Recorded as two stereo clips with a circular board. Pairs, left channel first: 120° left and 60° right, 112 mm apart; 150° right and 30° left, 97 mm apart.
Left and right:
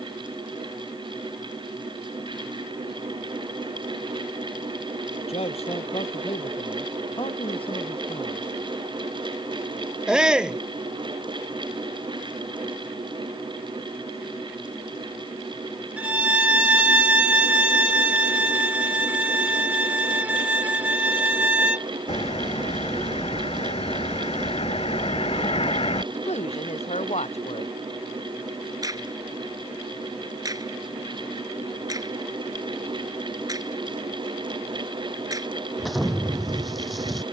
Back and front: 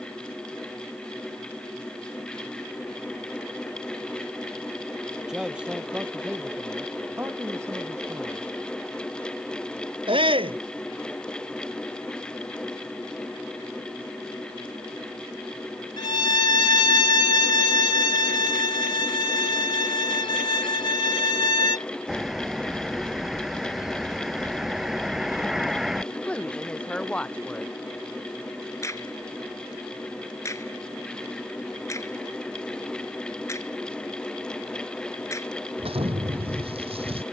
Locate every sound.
5.3 s a man speaking: 115° left; by 8.5 s 85° left
10.1 s a shout: 25° left
16.0 s a violin: 130° right
22.1 s a bird: 115° left
26.1 s a woman speaking: 130° left
28.8 s a crack: 100° right
35.8 s an explosion: 30° left